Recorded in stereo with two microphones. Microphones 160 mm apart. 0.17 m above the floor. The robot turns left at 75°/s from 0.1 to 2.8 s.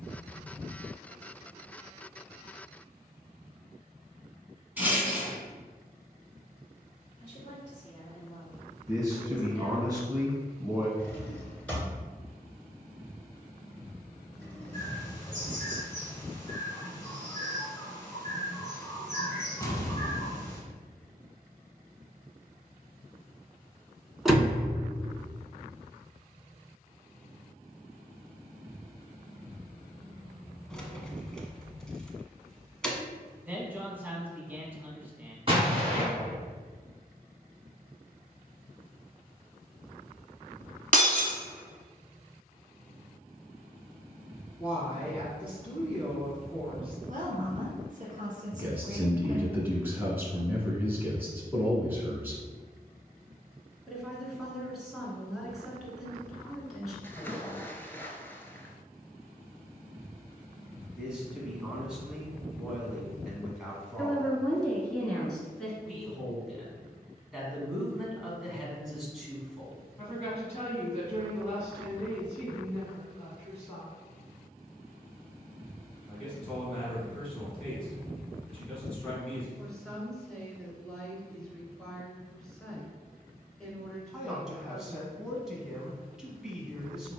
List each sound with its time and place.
4.8 s a rattle: 10° right (ahead or behind), 1.7 m
7.2 s a woman speaking: 30° left (ahead or behind), 1.6 m
8.9 s a man speaking: 20° right (ahead or behind), 1.6 m
11.0 s a drawer: 10° left (ahead or behind), 1.5 m
14.7 s a bird: 20° left (ahead or behind), 1.8 m
19.6 s an explosion: 20° left (ahead or behind), 0.7 m
24.2 s a door slam: centre (ahead or behind), 1.1 m
30.7 s keys jangling: 5° left (ahead or behind), 0.8 m
33.4 s a man speaking: 10° right (ahead or behind), 1.1 m
35.5 s an explosion: 35° right (ahead or behind), 2.0 m
40.9 s breaking glass: 55° right (ahead or behind), 0.6 m
44.6 s a woman speaking: 10° right (ahead or behind), 1.3 m
47.1 s a woman speaking: 50° right (ahead or behind), 2.0 m
48.5 s a man speaking: 15° right (ahead or behind), 1.5 m
53.9 s a woman speaking: centre (ahead or behind), 1.6 m
57.0 s a splash: 15° left (ahead or behind), 0.5 m
61.0 s a man speaking: 5° right (ahead or behind), 1.4 m
64.0 s a woman speaking: 5° left (ahead or behind), 1.6 m
65.8 s a man speaking: centre (ahead or behind), 1.5 m
70.0 s a woman speaking: 15° left (ahead or behind), 1.6 m
76.1 s a man speaking: 5° left (ahead or behind), 1.2 m
79.6 s a woman speaking: 5° left (ahead or behind), 1.6 m
84.1 s a man speaking: 5° right (ahead or behind), 1.3 m